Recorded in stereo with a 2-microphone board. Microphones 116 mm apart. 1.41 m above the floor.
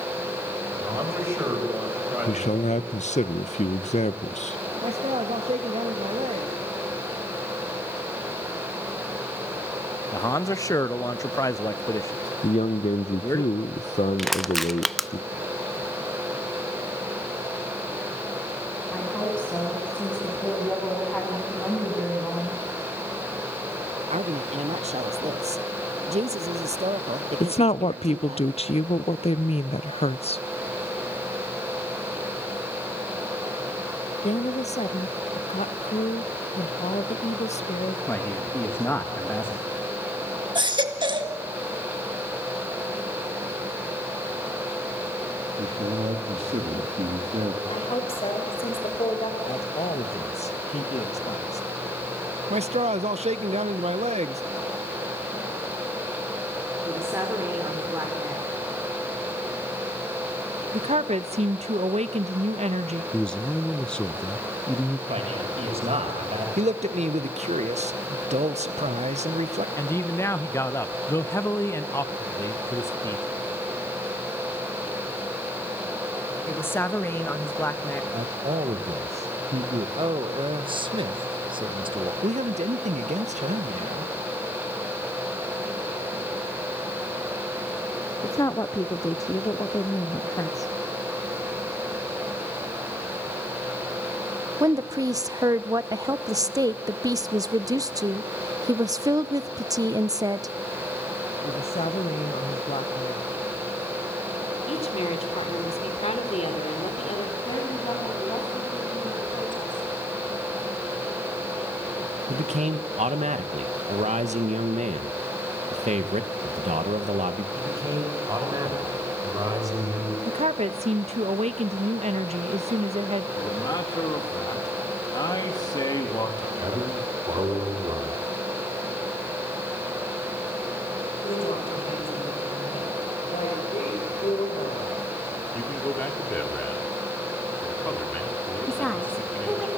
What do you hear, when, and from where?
0.7 s a man speaking: 25° right (ahead or behind), 8.5 m; by 2.9 s 10° right (ahead or behind), 10 m
2.3 s a man speaking: 80° left, 1.0 m
4.8 s a man speaking: 65° right (ahead or behind), 2.5 m
10.1 s a man speaking: 30° left (ahead or behind), 0.8 m
12.4 s a man speaking: 70° left (ahead or behind), 0.7 m
14.2 s crushing: centre (ahead or behind), 0.7 m
18.9 s a woman speaking: 10° left (ahead or behind), 9.5 m
24.1 s a woman speaking: 70° right (ahead or behind), 1.0 m
27.4 s a woman speaking: 60° left (ahead or behind), 0.6 m
34.2 s a woman speaking: 75° left (ahead or behind), 1.0 m
38.1 s a man speaking: 20° left (ahead or behind), 1.9 m
40.5 s a baby crying: 40° right (ahead or behind), 1.7 m
45.6 s a man speaking: 60° right (ahead or behind), 3 m
47.7 s a woman speaking: 55° left (ahead or behind), 5 m
49.5 s a man speaking: 65° left (ahead or behind), 2 m
52.5 s a man speaking: 70° right (ahead or behind), 0.7 m
56.9 s a woman speaking: 25° right (ahead or behind), 3.5 m
60.7 s a woman speaking: 70° right (ahead or behind), 1.1 m
63.1 s a man speaking: 10° left (ahead or behind), 1.0 m
65.1 s a man speaking: 60° right (ahead or behind), 6.5 m
66.6 s a man speaking: 75° right (ahead or behind), 1.3 m
69.8 s a man speaking: 25° left (ahead or behind), 1.2 m
76.5 s a woman speaking: 20° left (ahead or behind), 1.7 m
78.1 s a man speaking: 70° right (ahead or behind), 1.5 m
80.0 s a man speaking: 45° right (ahead or behind), 0.9 m
82.2 s a man speaking: 90° right, 1.2 m
88.2 s a woman speaking: 30° left (ahead or behind), 0.6 m
94.6 s a woman speaking: 30° right (ahead or behind), 0.8 m
101.4 s a woman speaking: 60° left (ahead or behind), 1.3 m
104.7 s a woman speaking: 60° left (ahead or behind), 4 m
107.5 s a woman speaking: 40° left (ahead or behind), 8.5 m
112.3 s a man speaking: 80° right, 1.6 m
117.5 s a man speaking: 30° right (ahead or behind), 6.5 m
120.2 s a woman speaking: 65° right (ahead or behind), 1.2 m
123.3 s a man speaking: 35° left (ahead or behind), 3 m
126.6 s a man speaking: 35° right (ahead or behind), 4 m
131.2 s a woman speaking: 55° left (ahead or behind), 7.5 m
133.3 s a woman speaking: 90° left, 5 m
135.5 s a man speaking: 15° left (ahead or behind), 3 m
138.7 s a woman speaking: 5° left (ahead or behind), 2.5 m